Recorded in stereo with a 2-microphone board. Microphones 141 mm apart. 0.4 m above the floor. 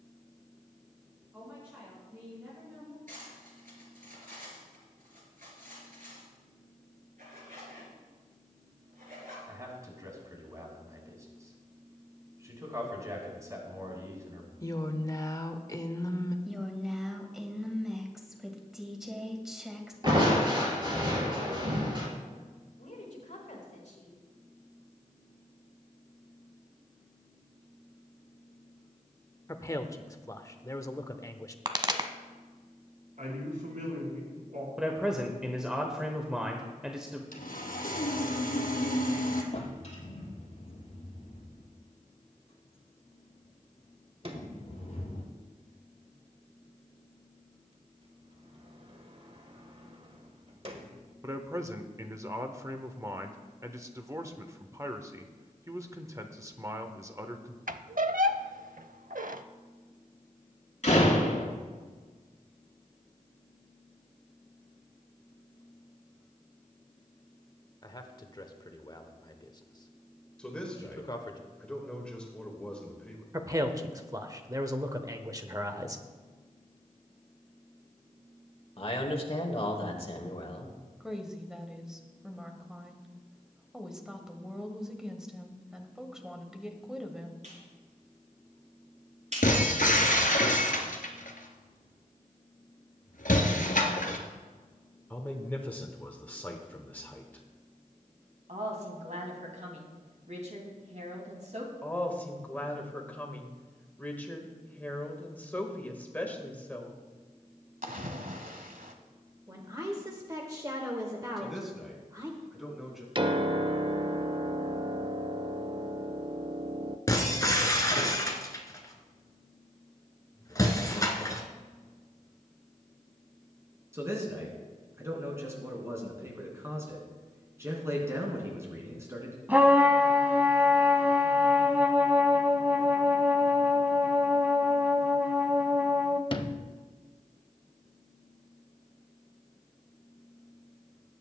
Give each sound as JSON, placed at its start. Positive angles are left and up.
{"t": 1.3, "sound": "a woman speaking", "side_deg": -15, "distance_m": 4.5}
{"t": 3.1, "sound": "cutlery clinking", "side_deg": -75, "distance_m": 4.0}
{"t": 7.2, "sound": "a zipper", "side_deg": -80, "distance_m": 4.5}
{"t": 9.5, "sound": "a man speaking", "side_deg": -25, "distance_m": 3.5}
{"t": 14.6, "sound": "a woman speaking", "side_deg": 25, "distance_m": 0.9}
{"t": 16.4, "sound": "a woman speaking", "side_deg": -5, "distance_m": 1.9}
{"t": 20.0, "sound": "crushing", "side_deg": -35, "distance_m": 5.0}
{"t": 22.8, "sound": "a woman speaking", "side_deg": 60, "distance_m": 4.0}
{"t": 29.5, "sound": "a man speaking", "side_deg": 25, "distance_m": 0.8}
{"t": 31.6, "sound": "a pop", "side_deg": -30, "distance_m": 0.9}
{"t": 33.2, "sound": "a man speaking", "side_deg": -65, "distance_m": 4.0}
{"t": 34.8, "sound": "a man speaking", "side_deg": -5, "distance_m": 1.1}
{"t": 37.3, "sound": "sawing", "side_deg": 85, "distance_m": 2.0}
{"t": 39.5, "sound": "a drawer", "side_deg": 50, "distance_m": 3.5}
{"t": 44.2, "sound": "a sliding door", "side_deg": -45, "distance_m": 1.6}
{"t": 51.2, "sound": "a man speaking", "side_deg": -20, "distance_m": 0.9}
{"t": 57.7, "sound": "a squeak", "side_deg": -70, "distance_m": 0.6}
{"t": 60.8, "sound": "a door slam", "side_deg": 55, "distance_m": 3.5}
{"t": 67.8, "sound": "a man speaking", "side_deg": 30, "distance_m": 1.1}
{"t": 70.4, "sound": "a man speaking", "side_deg": 5, "distance_m": 1.8}
{"t": 73.3, "sound": "a man speaking", "side_deg": -25, "distance_m": 1.0}
{"t": 78.8, "sound": "a man speaking", "side_deg": 40, "distance_m": 1.8}
{"t": 81.0, "sound": "a woman speaking", "side_deg": -5, "distance_m": 1.5}
{"t": 87.4, "sound": "a clap", "side_deg": -55, "distance_m": 5.0}
{"t": 89.4, "sound": "breaking glass", "side_deg": 75, "distance_m": 1.7}
{"t": 95.1, "sound": "a man speaking", "side_deg": 10, "distance_m": 1.1}
{"t": 98.5, "sound": "a woman speaking", "side_deg": -55, "distance_m": 3.0}
{"t": 101.8, "sound": "a woman speaking", "side_deg": 10, "distance_m": 1.8}
{"t": 107.8, "sound": "a splash", "side_deg": -75, "distance_m": 1.2}
{"t": 109.5, "sound": "a woman speaking", "side_deg": -25, "distance_m": 1.2}
{"t": 111.4, "sound": "a man speaking", "side_deg": 0, "distance_m": 3.5}
{"t": 113.2, "sound": "a piano", "side_deg": -35, "distance_m": 0.5}
{"t": 117.1, "sound": "breaking glass", "side_deg": 25, "distance_m": 1.5}
{"t": 123.9, "sound": "a man speaking", "side_deg": -20, "distance_m": 3.0}
{"t": 129.5, "sound": "a trumpet", "side_deg": -10, "distance_m": 0.9}
{"t": 136.3, "sound": "a sliding door", "side_deg": 35, "distance_m": 0.6}